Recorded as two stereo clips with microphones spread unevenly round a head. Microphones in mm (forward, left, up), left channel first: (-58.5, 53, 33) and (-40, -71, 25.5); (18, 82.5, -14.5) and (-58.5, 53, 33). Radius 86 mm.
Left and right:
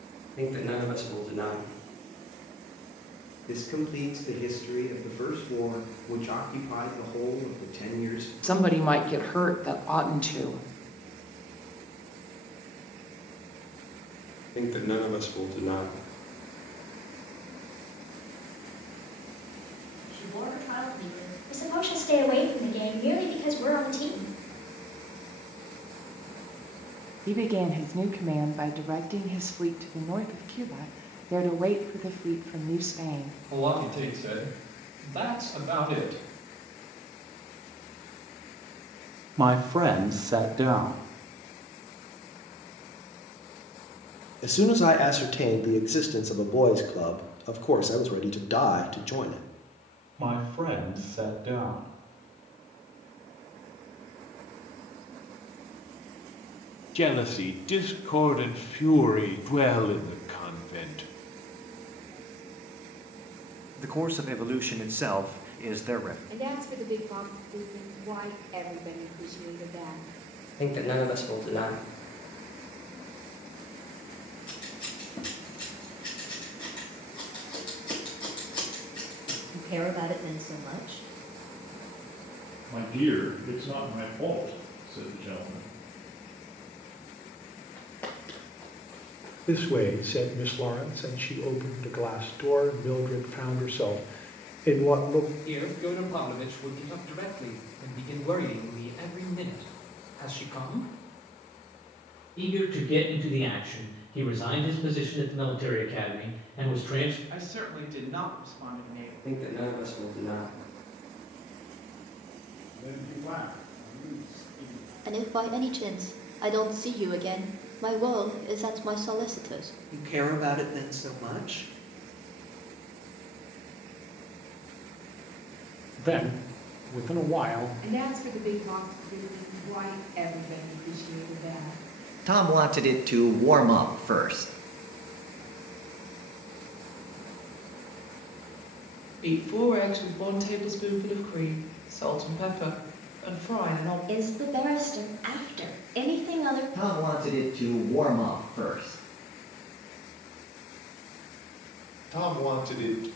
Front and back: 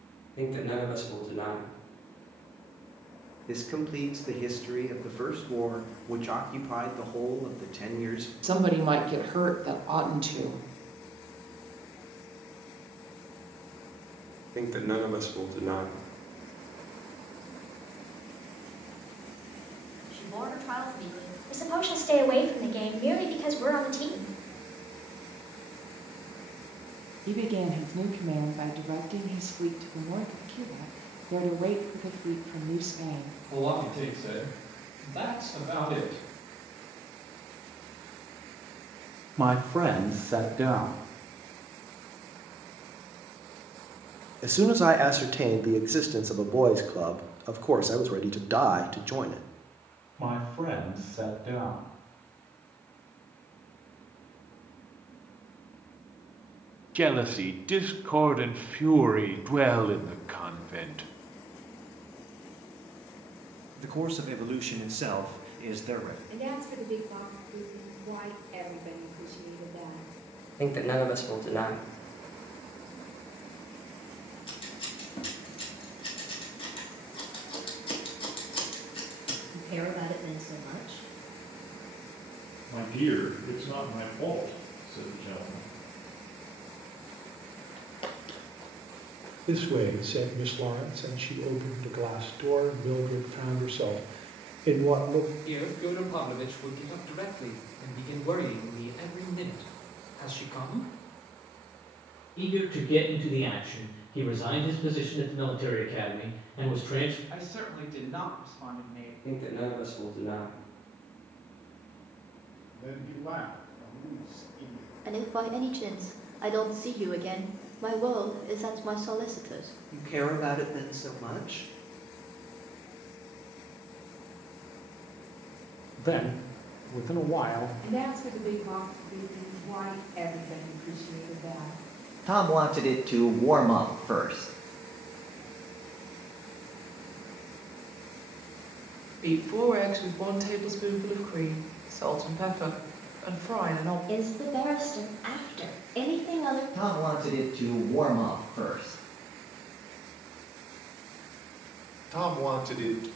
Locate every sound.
0.4 s a man speaking: 15° left, 3 m
3.5 s a man speaking: 110° left, 1.2 m
8.4 s a woman speaking: straight behind, 1.0 m
14.6 s a man speaking: 135° left, 1.4 m
20.0 s a woman speaking: 105° left, 3 m
21.5 s a woman speaking: 85° left, 2.5 m
27.3 s a woman speaking: 145° right, 0.6 m
33.5 s a man speaking: 100° right, 1.8 m
39.4 s a man speaking: 55° right, 0.6 m
44.4 s a man speaking: 120° left, 0.9 m
50.2 s a man speaking: 105° right, 2 m
57.0 s a man speaking: 100° left, 0.7 m
63.8 s a man speaking: 150° right, 0.7 m
66.3 s a woman speaking: 130° right, 1.3 m
70.6 s a man speaking: 50° left, 1.3 m
74.5 s scissors: 35° left, 1.5 m
79.5 s a woman speaking: 130° right, 0.9 m
82.7 s a man speaking: 5° right, 2.5 m
87.8 s footsteps: 30° left, 1.4 m; by 89.4 s 115° left, 1.2 m
89.5 s a man speaking: 175° left, 1.1 m
95.5 s a man speaking: 30° left, 1.9 m
102.4 s a man speaking: 30° left, 3 m
107.3 s a woman speaking: 65° right, 1.9 m
109.2 s a man speaking: 15° left, 1.7 m
112.7 s a man speaking: 30° left, 2 m
115.0 s a woman speaking: 55° right, 0.7 m
119.9 s a woman speaking: 40° right, 1.0 m
126.0 s a man speaking: 5° left, 0.6 m
127.8 s a woman speaking: 70° right, 1.5 m
132.3 s a man speaking: 75° right, 0.7 m
139.2 s a woman speaking: 135° left, 1.7 m
144.1 s a woman speaking: 55° right, 1.3 m
146.7 s a man speaking: 40° left, 3 m
152.1 s a man speaking: 100° left, 2.5 m